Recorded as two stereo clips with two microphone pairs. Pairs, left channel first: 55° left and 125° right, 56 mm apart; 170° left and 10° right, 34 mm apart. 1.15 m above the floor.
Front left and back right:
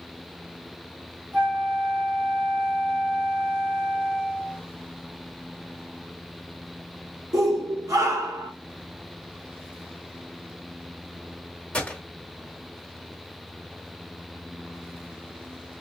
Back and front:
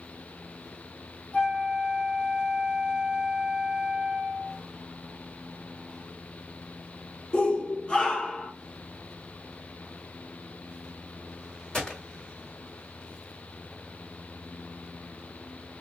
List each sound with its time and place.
1.3 s a flute: 135° right, 2.5 m
7.3 s a shout: 130° right, 1.1 m
11.7 s a gunshot: 110° left, 1.2 m